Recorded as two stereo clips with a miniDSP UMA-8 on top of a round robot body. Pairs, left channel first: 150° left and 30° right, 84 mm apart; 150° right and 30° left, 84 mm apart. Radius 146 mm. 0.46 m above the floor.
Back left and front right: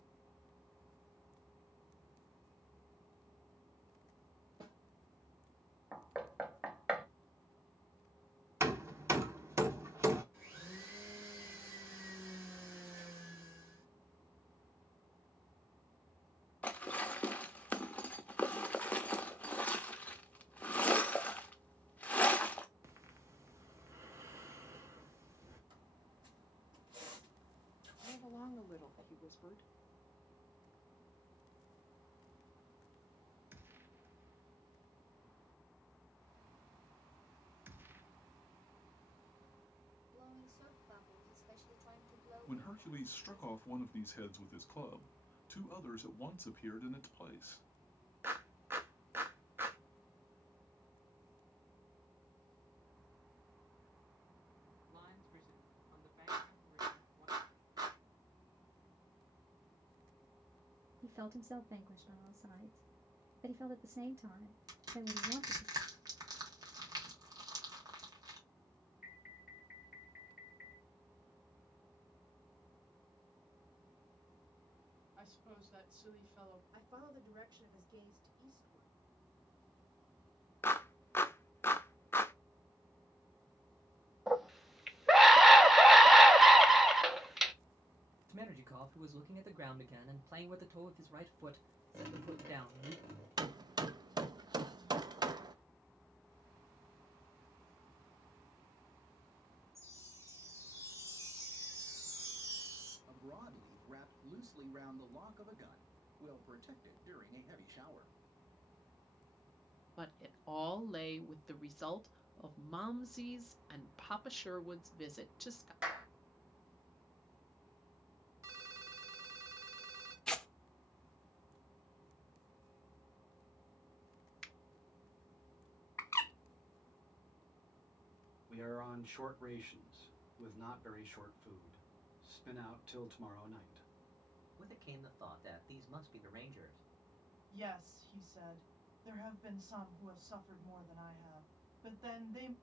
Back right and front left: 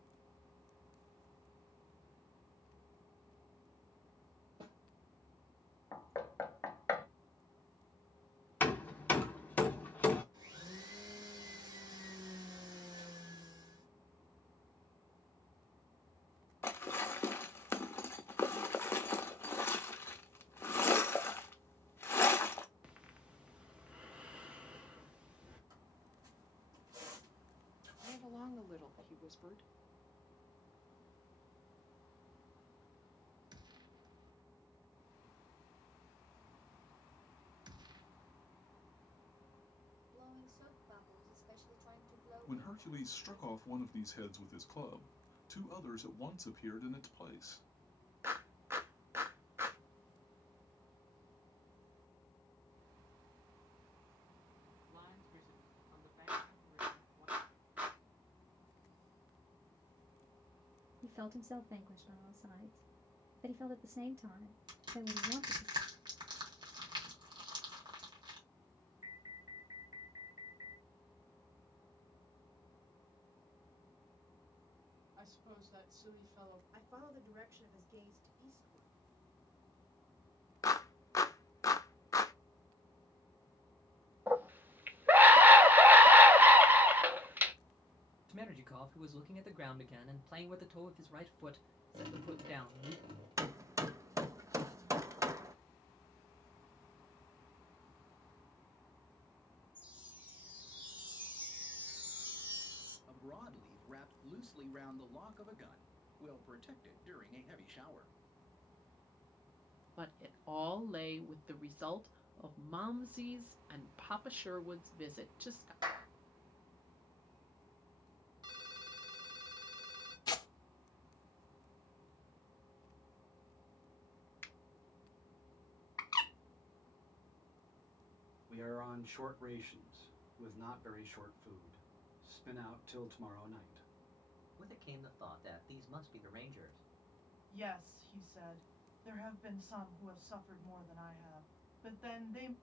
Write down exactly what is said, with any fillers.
Move along a little, he whispered. Blowing soap bubbles, especially trying to blow... When Hercules struck off one of these heads with his club, two others at once appeared in its place. Lines written on the bank of the river. He felt himself vanquished on all sides, but he felt at the same time that what he wanted to see. I suppose that silly fellow... I followed the direction of his gaze to eastward. Smerdyakov, who was looking at the ground again and playing with the toe of his right foot, set the foot down. A broadleaf wrapped loosely round the lock of a gun will protect it during a heavy shower. But it all lay with the result of Momsey's and Papa Sherwood's visit to Scotland. We are on short rations, with not very short food. Spin out till tomorrow night. With it came the thought that these must be the Rangers. Yes, he said. There have been some who have suffered more than I have. But then they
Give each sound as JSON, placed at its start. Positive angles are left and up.
{"t": 4.6, "sound": "a snare drum", "azimuth_deg": 10, "distance_m": 1.7}
{"t": 5.9, "sound": "knocking", "azimuth_deg": -105, "distance_m": 0.9}
{"t": 8.6, "sound": "hammering", "azimuth_deg": -85, "distance_m": 0.7}
{"t": 10.3, "sound": "a blender", "azimuth_deg": 25, "distance_m": 1.8}
{"t": 16.6, "sound": "dishes clattering", "azimuth_deg": -160, "distance_m": 0.7}
{"t": 22.8, "sound": "breathing", "azimuth_deg": -35, "distance_m": 0.9}
{"t": 25.7, "sound": "a squeak", "azimuth_deg": -10, "distance_m": 1.7}
{"t": 28.0, "sound": "a woman speaking", "azimuth_deg": 120, "distance_m": 0.9}
{"t": 33.5, "sound": "a gunshot", "azimuth_deg": 30, "distance_m": 0.5}
{"t": 40.1, "sound": "a woman speaking", "azimuth_deg": 10, "distance_m": 1.9}
{"t": 42.5, "sound": "a man speaking", "azimuth_deg": -160, "distance_m": 0.9}
{"t": 48.2, "sound": "a clap", "azimuth_deg": 5, "distance_m": 0.9}
{"t": 54.9, "sound": "a woman speaking", "azimuth_deg": -15, "distance_m": 2.5}
{"t": 56.3, "sound": "a clap", "azimuth_deg": -35, "distance_m": 1.5}
{"t": 61.0, "sound": "a woman speaking", "azimuth_deg": 0, "distance_m": 0.9}
{"t": 64.7, "sound": "crushing", "azimuth_deg": 10, "distance_m": 1.4}
{"t": 69.0, "sound": "an alarm", "azimuth_deg": 30, "distance_m": 2.5}
{"t": 75.2, "sound": "a woman speaking", "azimuth_deg": 40, "distance_m": 1.7}
{"t": 76.7, "sound": "a woman speaking", "azimuth_deg": -20, "distance_m": 1.5}
{"t": 80.6, "sound": "a clap", "azimuth_deg": -165, "distance_m": 0.6}
{"t": 84.3, "sound": "a scream", "azimuth_deg": 55, "distance_m": 0.7}
{"t": 88.3, "sound": "a man speaking", "azimuth_deg": -45, "distance_m": 1.0}
{"t": 91.9, "sound": "dripping", "azimuth_deg": 25, "distance_m": 1.7}
{"t": 93.4, "sound": "hammering", "azimuth_deg": -15, "distance_m": 0.6}
{"t": 99.8, "sound": "a chime", "azimuth_deg": -20, "distance_m": 1.4}
{"t": 103.1, "sound": "a man speaking", "azimuth_deg": -55, "distance_m": 1.0}
{"t": 110.0, "sound": "a woman speaking", "azimuth_deg": 65, "distance_m": 0.8}
{"t": 115.8, "sound": "a clap", "azimuth_deg": 45, "distance_m": 1.8}
{"t": 118.4, "sound": "a ringtone", "azimuth_deg": 15, "distance_m": 1.0}
{"t": 120.3, "sound": "tearing paper", "azimuth_deg": -130, "distance_m": 0.5}
{"t": 124.4, "sound": "a finger snap", "azimuth_deg": -135, "distance_m": 0.7}
{"t": 126.0, "sound": "a bird", "azimuth_deg": -165, "distance_m": 0.6}
{"t": 128.5, "sound": "a man speaking", "azimuth_deg": 40, "distance_m": 1.5}
{"t": 134.6, "sound": "a man speaking", "azimuth_deg": 5, "distance_m": 1.5}
{"t": 137.5, "sound": "a woman speaking", "azimuth_deg": -40, "distance_m": 1.8}